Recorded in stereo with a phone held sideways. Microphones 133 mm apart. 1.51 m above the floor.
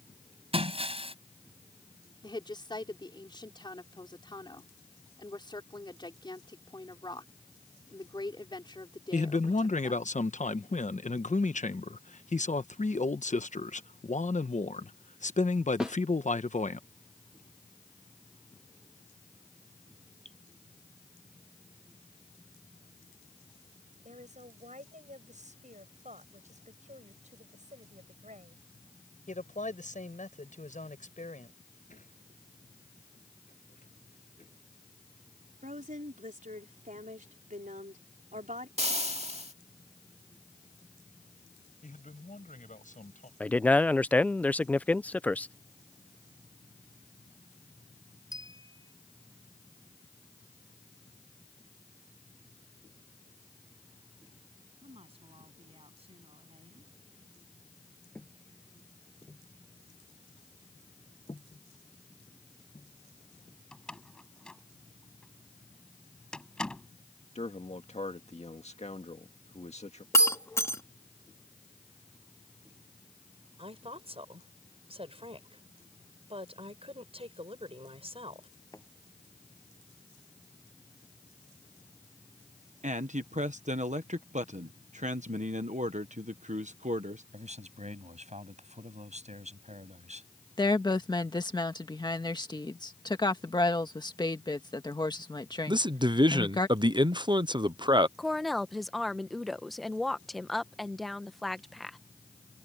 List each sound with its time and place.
0.5 s breaking glass: 50° right (ahead or behind)
2.2 s a woman speaking: 35° left (ahead or behind)
9.1 s a man speaking: 65° left (ahead or behind)
15.8 s a snare drum: 5° right (ahead or behind)
20.2 s dripping: 65° left (ahead or behind)
24.1 s a woman speaking: 65° right (ahead or behind)
29.3 s a man speaking: 75° left (ahead or behind)
31.9 s a sliding door: 75° left (ahead or behind)
35.6 s a woman speaking: 80° right
38.8 s frying: 55° right (ahead or behind)
41.8 s a man speaking: 80° left
43.4 s a man speaking: 10° left (ahead or behind)
48.3 s a clink: 30° left (ahead or behind)
54.8 s a woman speaking: 45° right (ahead or behind)
58.1 s footsteps: 15° left (ahead or behind); by 63.6 s 55° left (ahead or behind)
63.7 s a door slam: 5° left (ahead or behind)
67.3 s a man speaking: 60° left (ahead or behind)
70.1 s breaking glass: 20° left (ahead or behind)
73.6 s a woman speaking: 45° right (ahead or behind)
78.7 s a thud: 30° left (ahead or behind)
82.8 s a man speaking: 65° right (ahead or behind)
87.3 s a man speaking: 60° right (ahead or behind)
90.6 s a woman speaking: 35° left (ahead or behind)
95.7 s a man speaking: 35° right (ahead or behind)
98.2 s a woman speaking: centre (ahead or behind)